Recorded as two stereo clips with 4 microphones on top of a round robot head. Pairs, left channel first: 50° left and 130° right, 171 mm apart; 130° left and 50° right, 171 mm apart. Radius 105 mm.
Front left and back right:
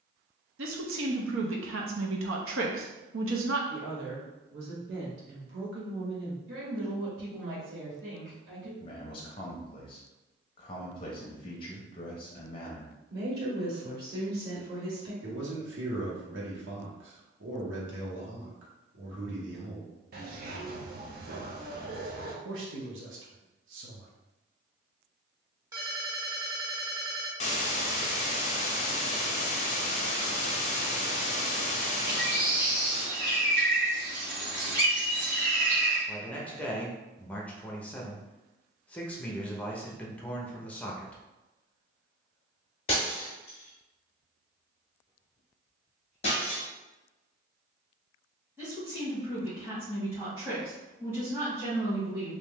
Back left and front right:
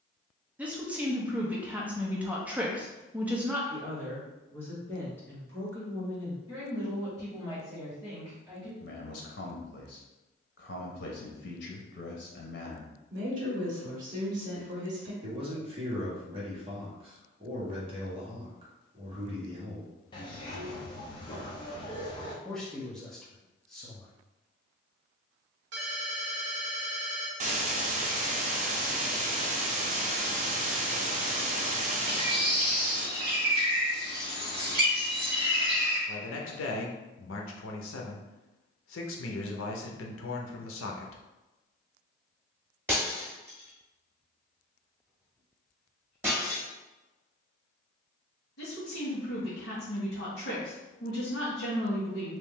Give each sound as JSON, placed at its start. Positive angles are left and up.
{"t": 0.6, "sound": "a woman speaking", "azimuth_deg": -130, "distance_m": 0.7}
{"t": 3.7, "sound": "a woman speaking", "azimuth_deg": -155, "distance_m": 1.5}
{"t": 6.5, "sound": "a woman speaking", "azimuth_deg": -130, "distance_m": 1.5}
{"t": 8.8, "sound": "a man speaking", "azimuth_deg": 110, "distance_m": 0.7}
{"t": 13.1, "sound": "a woman speaking", "azimuth_deg": -95, "distance_m": 1.5}
{"t": 15.2, "sound": "a man speaking", "azimuth_deg": -110, "distance_m": 1.3}
{"t": 20.1, "sound": "a zipper", "azimuth_deg": -165, "distance_m": 0.8}
{"t": 22.4, "sound": "a man speaking", "azimuth_deg": -145, "distance_m": 0.9}
{"t": 25.7, "sound": "a ringtone", "azimuth_deg": -60, "distance_m": 0.7}
{"t": 27.4, "sound": "a hiss", "azimuth_deg": 0, "distance_m": 0.6}
{"t": 32.1, "sound": "a bird", "azimuth_deg": -60, "distance_m": 1.5}
{"t": 36.1, "sound": "a man speaking", "azimuth_deg": 135, "distance_m": 0.6}
{"t": 42.9, "sound": "breaking glass", "azimuth_deg": 20, "distance_m": 1.1}
{"t": 48.6, "sound": "a woman speaking", "azimuth_deg": 155, "distance_m": 1.7}